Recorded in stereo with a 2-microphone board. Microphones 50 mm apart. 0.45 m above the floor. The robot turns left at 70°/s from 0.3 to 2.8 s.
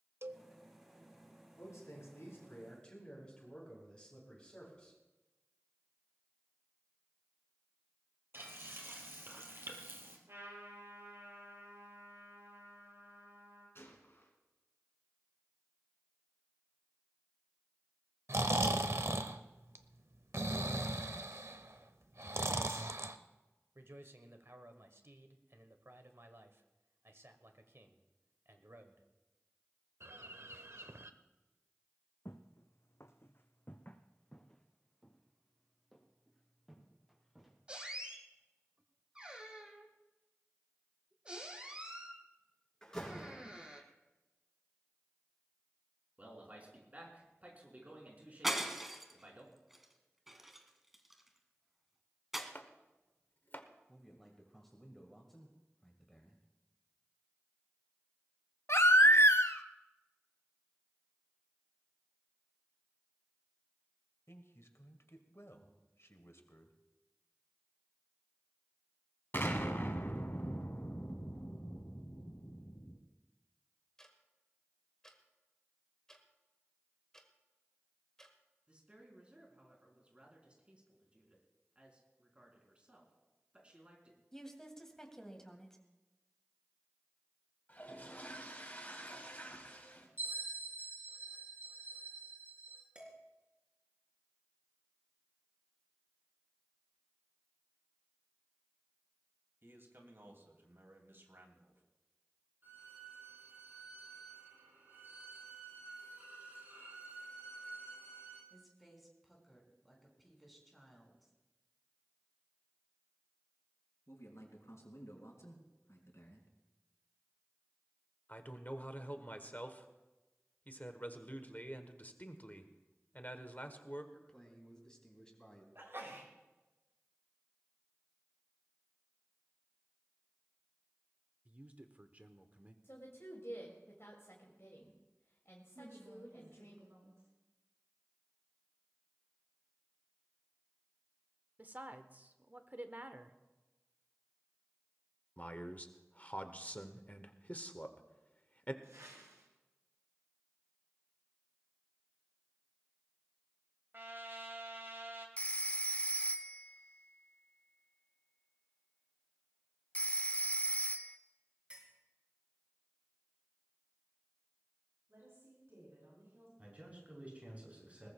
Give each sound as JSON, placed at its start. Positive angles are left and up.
{"t": 0.2, "sound": "a cowbell", "side_deg": -65, "distance_m": 0.6}
{"t": 1.6, "sound": "a man speaking", "azimuth_deg": 105, "distance_m": 7.0}
{"t": 8.3, "sound": "frying", "side_deg": -50, "distance_m": 2.5}
{"t": 10.3, "sound": "a trumpet", "side_deg": -60, "distance_m": 8.0}
{"t": 13.8, "sound": "a gunshot", "side_deg": 55, "distance_m": 3.0}
{"t": 18.3, "sound": "snoring", "side_deg": -70, "distance_m": 0.8}
{"t": 23.8, "sound": "a man speaking", "side_deg": -60, "distance_m": 1.5}
{"t": 30.0, "sound": "a bird", "side_deg": -65, "distance_m": 0.8}
{"t": 32.2, "sound": "footsteps", "side_deg": 60, "distance_m": 1.3}
{"t": 37.7, "sound": "a squeak", "side_deg": -20, "distance_m": 2.0}
{"t": 42.8, "sound": "a door slam", "side_deg": 15, "distance_m": 5.0}
{"t": 46.2, "sound": "a man speaking", "side_deg": -30, "distance_m": 5.0}
{"t": 48.4, "sound": "breaking glass", "side_deg": -5, "distance_m": 1.5}
{"t": 52.5, "sound": "chopping", "side_deg": 45, "distance_m": 1.2}
{"t": 53.9, "sound": "a man speaking", "side_deg": 5, "distance_m": 1.6}
{"t": 58.7, "sound": "a baby crying", "side_deg": 70, "distance_m": 0.8}
{"t": 64.3, "sound": "a man speaking", "side_deg": 65, "distance_m": 1.6}
{"t": 69.3, "sound": "an explosion", "side_deg": 50, "distance_m": 1.6}
{"t": 74.0, "sound": "ticking", "side_deg": 10, "distance_m": 1.6}
{"t": 78.7, "sound": "a woman speaking", "side_deg": -25, "distance_m": 4.0}
{"t": 84.3, "sound": "a woman speaking", "side_deg": 10, "distance_m": 2.0}
{"t": 87.7, "sound": "a toilet flushing", "side_deg": 35, "distance_m": 3.0}
{"t": 90.2, "sound": "a bell", "side_deg": -50, "distance_m": 7.5}
{"t": 93.0, "sound": "dishes clattering", "side_deg": -25, "distance_m": 4.5}
{"t": 99.6, "sound": "a man speaking", "side_deg": -50, "distance_m": 2.5}
{"t": 102.6, "sound": "a violin", "side_deg": -40, "distance_m": 8.0}
{"t": 108.5, "sound": "a woman speaking", "side_deg": 0, "distance_m": 5.0}
{"t": 114.1, "sound": "a man speaking", "side_deg": 75, "distance_m": 4.0}
{"t": 118.3, "sound": "a man speaking", "side_deg": 35, "distance_m": 1.3}
{"t": 124.1, "sound": "a man speaking", "side_deg": 15, "distance_m": 3.5}
{"t": 125.8, "sound": "a sneeze", "side_deg": -55, "distance_m": 5.0}
{"t": 131.4, "sound": "a man speaking", "side_deg": -30, "distance_m": 1.1}
{"t": 132.8, "sound": "a woman speaking", "side_deg": 60, "distance_m": 2.5}
{"t": 135.8, "sound": "a woman speaking", "side_deg": -75, "distance_m": 4.5}
{"t": 141.6, "sound": "a woman speaking", "side_deg": -40, "distance_m": 0.9}
{"t": 145.4, "sound": "a man speaking", "side_deg": 30, "distance_m": 1.1}
{"t": 148.8, "sound": "a whoosh", "side_deg": -70, "distance_m": 3.0}
{"t": 153.9, "sound": "a trumpet", "side_deg": -45, "distance_m": 1.5}
{"t": 155.4, "sound": "a phone ringing", "side_deg": 25, "distance_m": 0.6}
{"t": 161.7, "sound": "a clink", "side_deg": -25, "distance_m": 4.5}
{"t": 165.1, "sound": "a woman speaking", "side_deg": -55, "distance_m": 6.0}
{"t": 166.6, "sound": "a man speaking", "side_deg": -30, "distance_m": 7.0}